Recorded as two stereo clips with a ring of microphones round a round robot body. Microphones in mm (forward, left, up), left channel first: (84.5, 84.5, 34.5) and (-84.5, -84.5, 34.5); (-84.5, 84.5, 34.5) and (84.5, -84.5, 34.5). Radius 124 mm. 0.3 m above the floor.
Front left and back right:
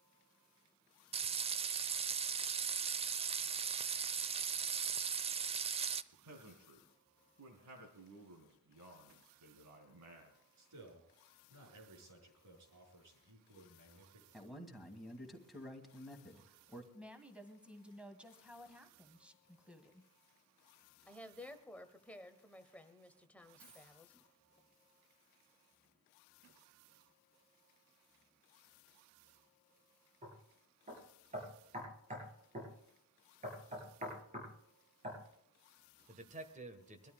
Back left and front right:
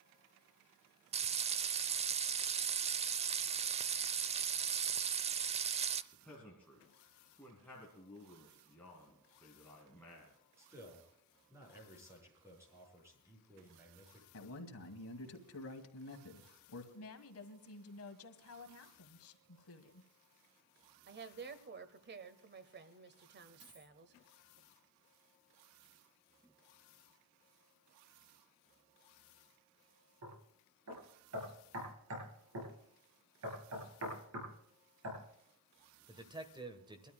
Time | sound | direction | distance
1.1 | frying | 90° right | 0.6 m
6.1 | a man speaking | 140° right | 3 m
10.6 | a man speaking | 125° right | 5.5 m
14.3 | a man speaking | 135° left | 2 m
16.9 | a woman speaking | 140° left | 1.8 m
21.1 | a woman speaking | 35° right | 1.3 m
23.6 | a dropped coin | 105° right | 10 m
30.2 | knocking | 75° right | 6 m
36.1 | a man speaking | 105° right | 1.7 m